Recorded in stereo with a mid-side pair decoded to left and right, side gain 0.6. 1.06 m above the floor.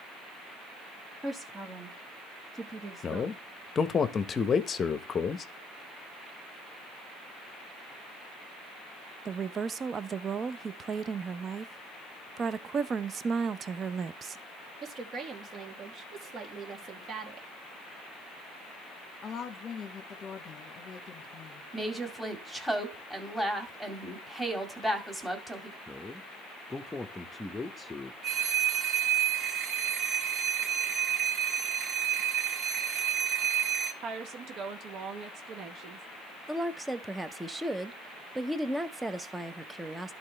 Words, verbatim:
First problem, to produce. No, them. Don't want them too late, sir, of course. The reversal of the role he played in her life brought a quivering smile to her lips. Mister Graham's language was slightly less emphatic. A loud ringing at the doorbell awakened me. Major Flint choked and laughed and inhaled tobacco smoke till he... No, don't want them too late, sir. Tiresome to go into long explanations. The lark said perhaps he should, but he did not satisfy her curiosity.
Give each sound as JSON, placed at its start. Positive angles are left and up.
{"t": 1.2, "sound": "a woman speaking", "azimuth_deg": -20, "distance_m": 1.4}
{"t": 3.0, "sound": "a man speaking", "azimuth_deg": 35, "distance_m": 0.8}
{"t": 9.2, "sound": "a woman speaking", "azimuth_deg": -40, "distance_m": 0.6}
{"t": 14.8, "sound": "a woman speaking", "azimuth_deg": -45, "distance_m": 2.0}
{"t": 19.2, "sound": "a woman speaking", "azimuth_deg": 40, "distance_m": 1.1}
{"t": 21.7, "sound": "a woman speaking", "azimuth_deg": -10, "distance_m": 2.5}
{"t": 25.9, "sound": "a man speaking", "azimuth_deg": 10, "distance_m": 0.9}
{"t": 28.2, "sound": "a phone ringing", "azimuth_deg": -55, "distance_m": 3.5}
{"t": 34.0, "sound": "a woman speaking", "azimuth_deg": -60, "distance_m": 1.0}
{"t": 36.5, "sound": "a woman speaking", "azimuth_deg": -10, "distance_m": 0.9}